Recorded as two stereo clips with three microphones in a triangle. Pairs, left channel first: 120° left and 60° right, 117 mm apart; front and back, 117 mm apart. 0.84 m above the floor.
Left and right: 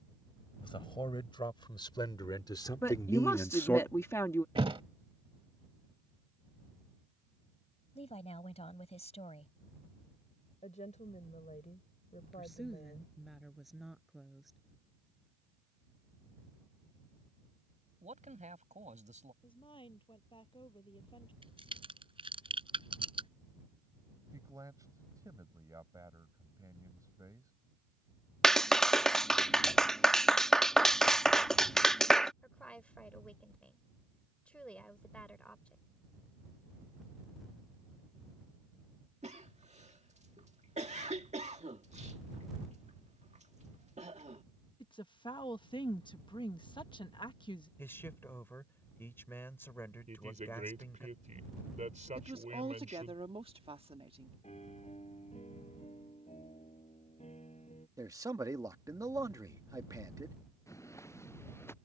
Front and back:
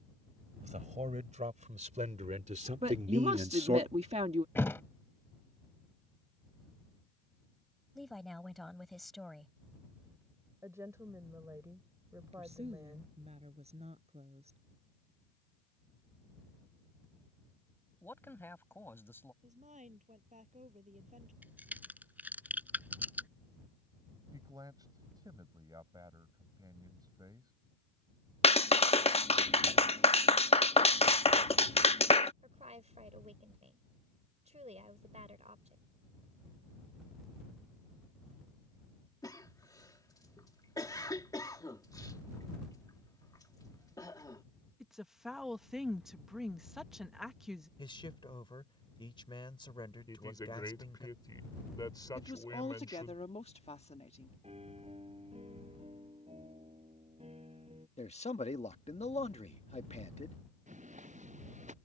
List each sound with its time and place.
0.6 s a man speaking: 170° left; by 3.8 s 165° right
2.8 s a woman speaking: 175° right
4.5 s a thud: 60° right
8.0 s a woman speaking: 90° left
10.6 s a woman speaking: 115° left
12.2 s a woman speaking: 150° right
18.0 s a man speaking: 70° right
19.4 s a woman speaking: 165° left
21.4 s a crack: 105° right
24.3 s a man speaking: 120° right
28.4 s a clap: 35° left
32.4 s a woman speaking: 160° right
39.2 s a cough: 55° right
44.8 s a woman speaking: 95° left
47.8 s a man speaking: 50° left
50.1 s a woman speaking: 55° right
52.1 s a woman speaking: 25° right
54.4 s a piano: 145° left
58.0 s a man speaking: straight ahead
60.7 s footsteps: 175° right; by 61.8 s 170° right